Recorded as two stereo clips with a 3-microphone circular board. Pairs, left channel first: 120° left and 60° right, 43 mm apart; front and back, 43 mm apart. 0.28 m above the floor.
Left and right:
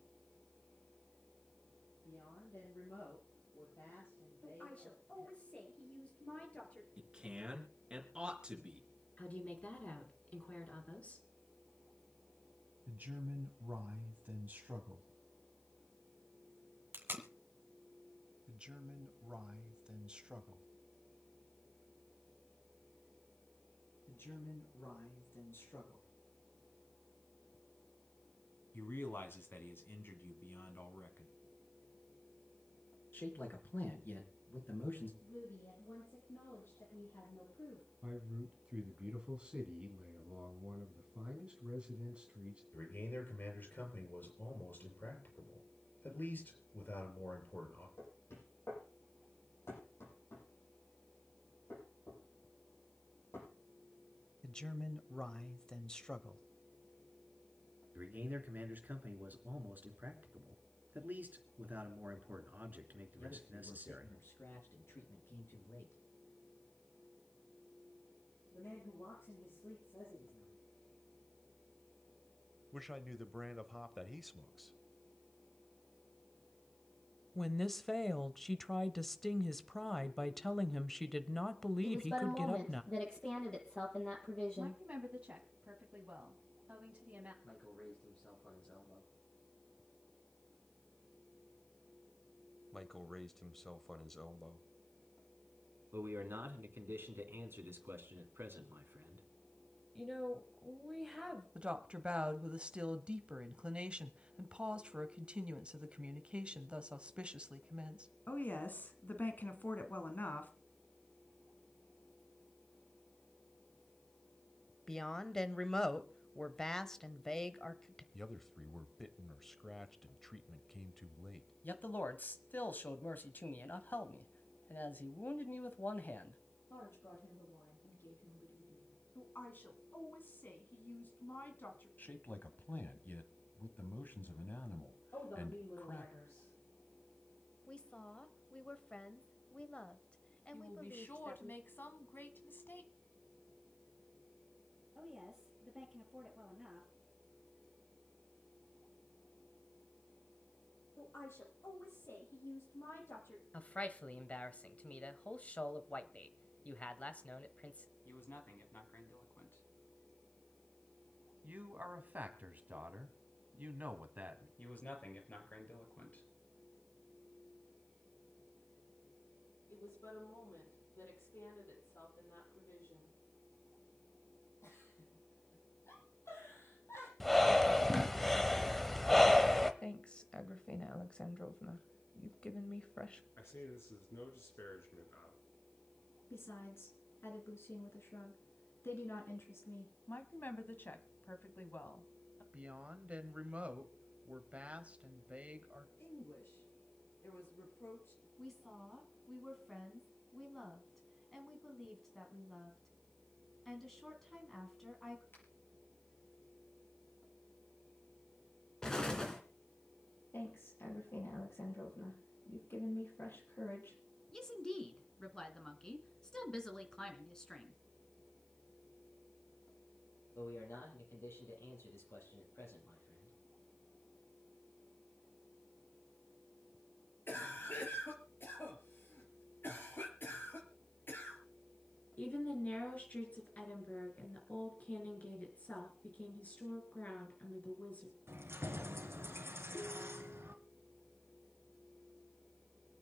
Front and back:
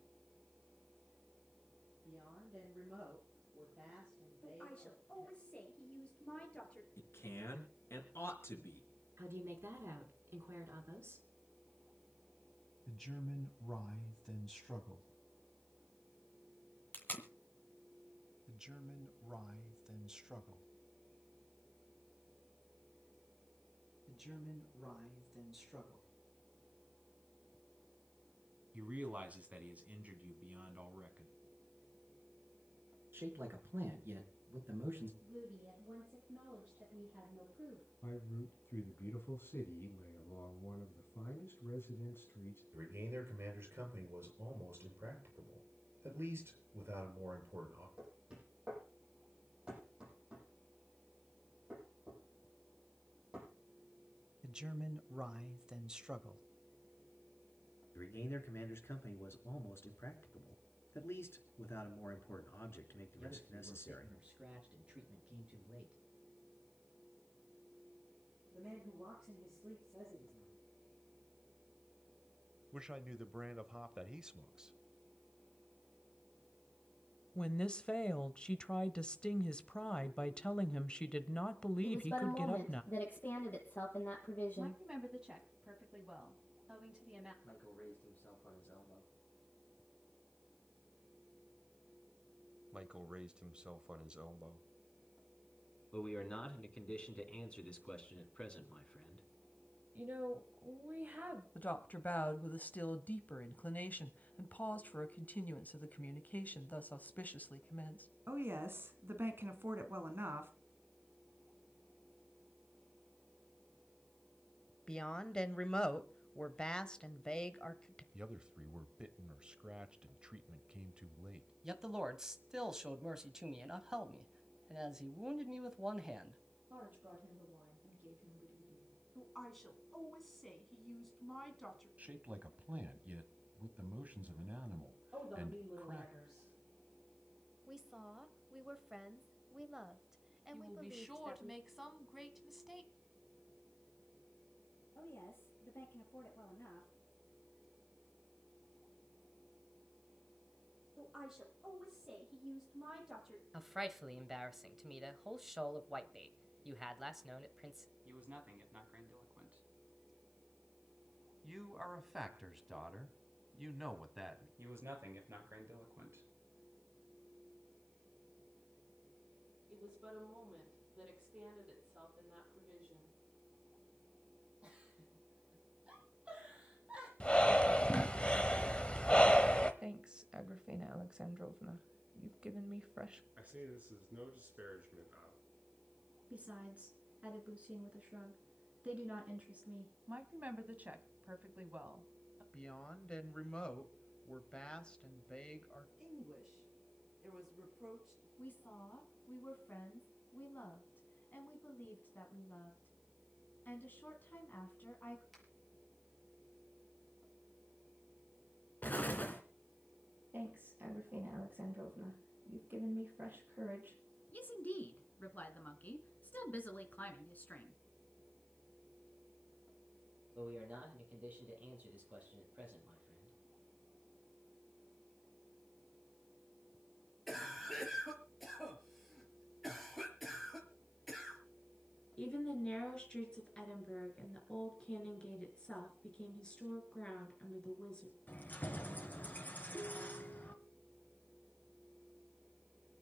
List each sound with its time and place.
2.0 s a woman speaking: 115° left, 6.5 m
4.4 s a woman speaking: 60° left, 5.5 m
7.0 s a man speaking: 10° left, 4 m
9.2 s a woman speaking: 170° left, 4 m
12.9 s a man speaking: 80° right, 1.9 m
16.9 s tape being pulled: 40° right, 2.0 m
18.5 s a man speaking: 115° right, 1.4 m
24.1 s a man speaking: 95° left, 5 m
28.7 s a man speaking: 130° left, 2.5 m
33.1 s a man speaking: 150° left, 4.5 m
35.2 s a woman speaking: 120° left, 7 m
38.0 s a man speaking: straight ahead, 2.5 m
42.7 s a man speaking: 155° left, 6 m
48.0 s knocking: 110° left, 9.5 m
54.4 s a man speaking: 150° left, 0.9 m
58.0 s a man speaking: 15° right, 3 m
63.2 s a man speaking: 115° left, 5.5 m
68.5 s a man speaking: 115° left, 8 m
72.7 s a man speaking: 150° right, 0.9 m
77.3 s a woman speaking: 45° left, 1.0 m
81.8 s a woman speaking: 50° left, 5.5 m
84.6 s a woman speaking: 110° right, 2 m
87.4 s a man speaking: 55° left, 4 m
92.7 s a man speaking: 170° right, 1.0 m
95.9 s a man speaking: 65° right, 3 m
100.0 s a woman speaking: 160° right, 1.7 m
101.5 s a woman speaking: 10° right, 1.4 m
108.3 s a woman speaking: 160° left, 2.5 m
114.9 s a woman speaking: 55° left, 1.0 m
118.1 s a man speaking: 165° right, 0.9 m
121.6 s a man speaking: 105° left, 1.5 m
126.7 s a woman speaking: 130° left, 7.5 m
129.2 s a woman speaking: 85° left, 2.5 m
132.0 s a man speaking: 140° left, 1.6 m
135.1 s a woman speaking: 100° left, 8.5 m
137.7 s a woman speaking: 115° left, 1.2 m
140.5 s a woman speaking: 95° left, 1.7 m
144.9 s a woman speaking: 30° left, 6 m
151.0 s a woman speaking: 100° left, 8 m
153.5 s a man speaking: 100° left, 1.1 m
158.1 s a man speaking: 130° left, 3 m
161.4 s a man speaking: 95° right, 2 m
164.6 s a man speaking: 170° left, 4.5 m
169.7 s a woman speaking: 115° left, 10 m
174.6 s a giggle: 115° left, 4.5 m
177.2 s breathing: 40° left, 1.2 m
179.8 s a woman speaking: 140° left, 1.3 m
183.4 s a man speaking: 120° left, 3 m
186.3 s a woman speaking: 120° left, 4 m
190.1 s a woman speaking: 140° left, 1.8 m
192.5 s a woman speaking: 50° right, 1.7 m
196.0 s a woman speaking: 100° left, 6 m
198.4 s a woman speaking: 40° left, 3 m
205.3 s a finger snap: 90° left, 6.5 m
208.8 s an explosion: 45° left, 2.5 m
210.3 s a woman speaking: 135° left, 7 m
214.3 s a woman speaking: 45° left, 2.5 m
220.3 s a man speaking: 125° left, 7.5 m
227.3 s a cough: 85° left, 4.5 m
232.2 s a woman speaking: 65° left, 4 m
238.3 s keys jangling: 50° right, 2.5 m
239.7 s a ringtone: 165° left, 4 m